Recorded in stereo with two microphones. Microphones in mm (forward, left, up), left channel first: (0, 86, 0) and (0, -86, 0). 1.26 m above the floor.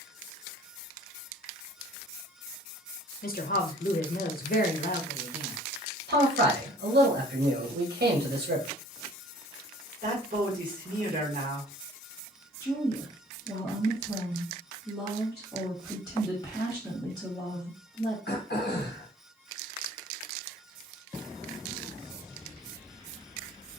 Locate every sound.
3.2 s a woman speaking: 60° left (ahead or behind), 0.5 m
6.1 s a man speaking: 85° right, 0.8 m
10.0 s a man speaking: 55° right (ahead or behind), 1.1 m
12.6 s a woman speaking: 20° left (ahead or behind), 1.1 m
18.3 s throat clearing: 75° left (ahead or behind), 1.1 m